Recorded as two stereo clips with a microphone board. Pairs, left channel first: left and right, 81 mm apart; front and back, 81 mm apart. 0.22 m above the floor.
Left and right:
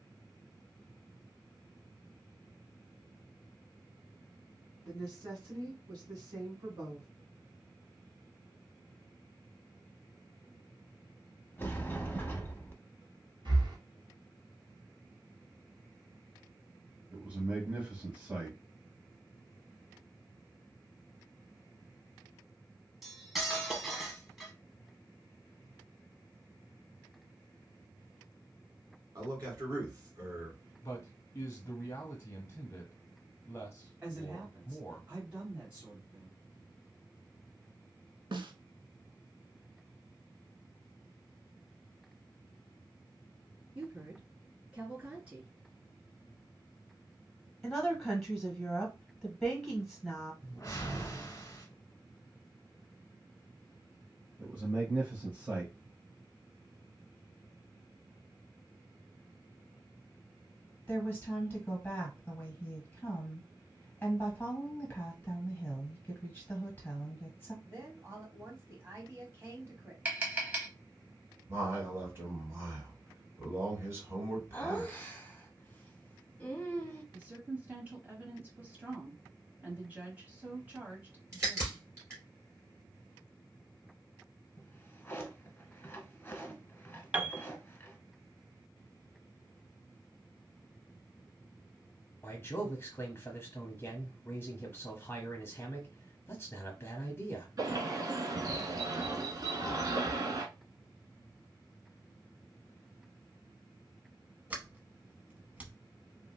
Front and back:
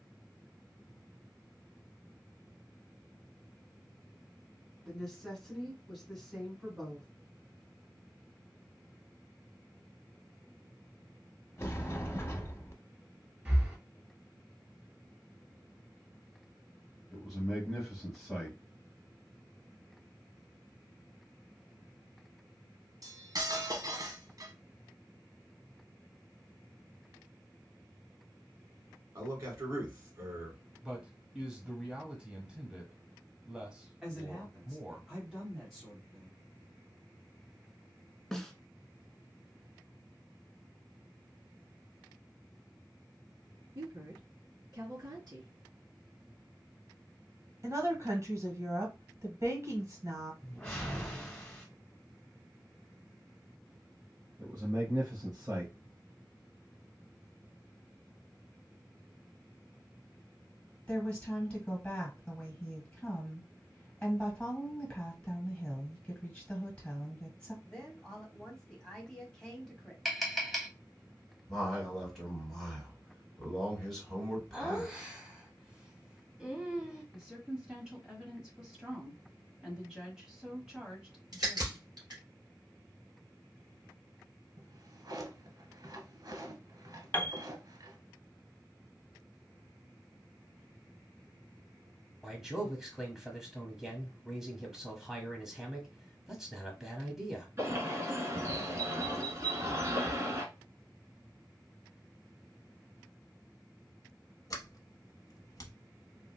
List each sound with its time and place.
4.8 s a woman speaking: 110° right, 1.6 m
11.6 s a sliding door: 40° left, 0.6 m
13.4 s breathing: 110° right, 1.5 m
17.1 s a man speaking: 95° right, 0.9 m
23.0 s cutlery clinking: 175° right, 0.9 m
29.1 s a man speaking: 130° right, 2.5 m
30.8 s a man speaking: 105° left, 1.0 m
34.0 s a man speaking: 105° right, 1.6 m
38.3 s a snare drum: 85° right, 0.6 m
43.8 s a woman speaking: 160° right, 2.5 m
47.6 s a woman speaking: straight behind, 1.3 m
50.4 s a whoosh: 70° left, 1.3 m
54.4 s a man speaking: 150° right, 2.0 m
60.9 s a woman speaking: 60° left, 1.5 m
67.6 s a woman speaking: 75° right, 1.3 m
70.0 s tapping: 90° right, 1.1 m
71.5 s a man speaking: 85° right, 1.7 m
74.5 s laughter: 115° left, 1.3 m
77.1 s a woman speaking: 110° right, 1.2 m
81.3 s a crack: 140° right, 2.5 m
84.6 s a drawer: 155° left, 0.8 m
87.1 s a piano: 30° right, 0.6 m
92.2 s a man speaking: 100° left, 1.1 m
97.6 s a bird: 130° right, 0.9 m
104.5 s a sliding door: 25° right, 0.7 m